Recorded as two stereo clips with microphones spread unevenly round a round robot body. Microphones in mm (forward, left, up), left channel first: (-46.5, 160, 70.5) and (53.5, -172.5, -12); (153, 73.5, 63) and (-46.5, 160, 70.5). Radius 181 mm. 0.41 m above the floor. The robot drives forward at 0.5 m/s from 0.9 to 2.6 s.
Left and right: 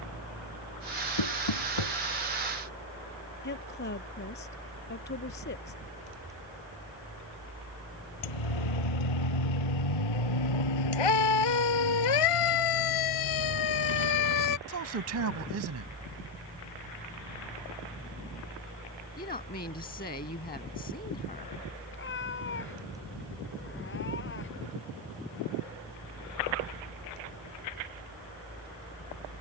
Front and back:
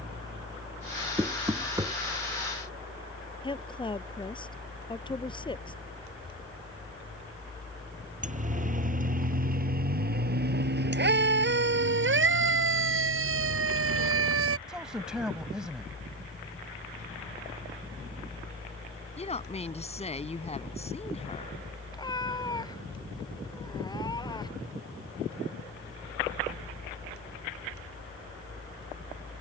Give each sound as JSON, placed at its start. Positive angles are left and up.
{"t": 1.2, "sound": "knocking", "azimuth_deg": 75}
{"t": 3.4, "sound": "a woman speaking", "azimuth_deg": 45}
{"t": 8.2, "sound": "a siren", "azimuth_deg": 100}
{"t": 14.7, "sound": "a man speaking", "azimuth_deg": -115}
{"t": 19.2, "sound": "a woman speaking", "azimuth_deg": 35}
{"t": 21.9, "sound": "a cat meowing", "azimuth_deg": 50}